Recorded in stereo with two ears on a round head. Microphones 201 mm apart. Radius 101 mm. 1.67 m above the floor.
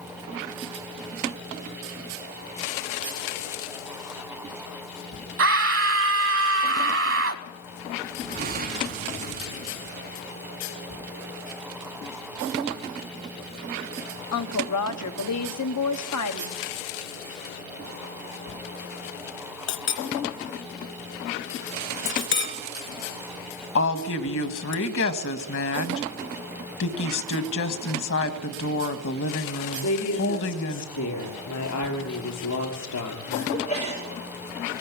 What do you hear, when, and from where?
5.4 s a scream: 60° right (ahead or behind), 1.3 m
8.1 s a whoosh: 45° right (ahead or behind), 2.5 m
14.3 s a woman speaking: 85° left, 1.2 m
19.7 s a clink: 55° left (ahead or behind), 1.3 m
23.8 s a woman speaking: 60° left (ahead or behind), 1.7 m
29.8 s a woman speaking: 80° left, 5.5 m
33.5 s a sneeze: 30° left (ahead or behind), 7 m